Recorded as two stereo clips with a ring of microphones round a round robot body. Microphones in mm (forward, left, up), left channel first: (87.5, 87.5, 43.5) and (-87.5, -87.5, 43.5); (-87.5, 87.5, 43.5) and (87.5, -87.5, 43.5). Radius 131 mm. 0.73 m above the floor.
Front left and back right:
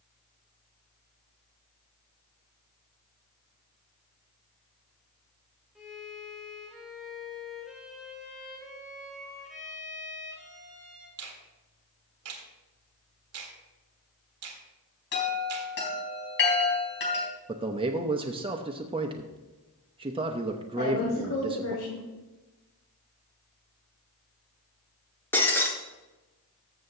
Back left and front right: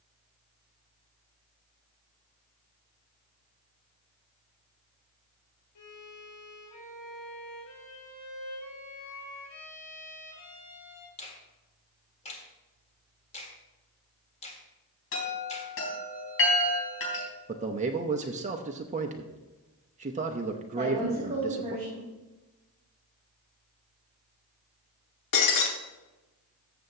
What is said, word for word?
But though Mabel was herself disappointed, she thought he looked graver in the disappointment.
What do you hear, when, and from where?
5.8 s a violin: 135° left, 2.5 m
11.2 s a finger snap: 160° right, 1.8 m
15.1 s a chime: 95° left, 3.5 m
17.5 s a man speaking: 80° right, 0.8 m
20.8 s a woman speaking: 20° left, 4 m
25.3 s breaking glass: 125° left, 1.8 m